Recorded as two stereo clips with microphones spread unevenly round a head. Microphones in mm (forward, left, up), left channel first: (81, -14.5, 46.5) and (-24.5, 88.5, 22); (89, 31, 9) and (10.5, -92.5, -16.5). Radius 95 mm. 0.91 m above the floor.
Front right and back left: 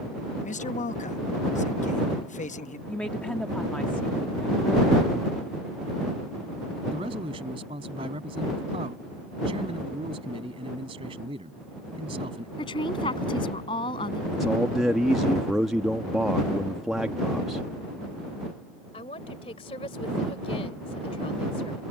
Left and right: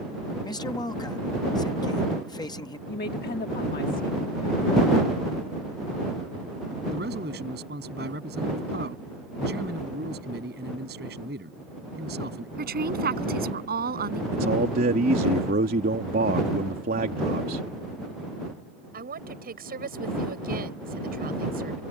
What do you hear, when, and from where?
0.4 s a man speaking: 5° right
2.9 s a woman speaking: 40° left
6.9 s a man speaking: 160° right
12.6 s a woman speaking: 110° right
14.3 s a man speaking: 140° right
18.9 s a woman speaking: 105° right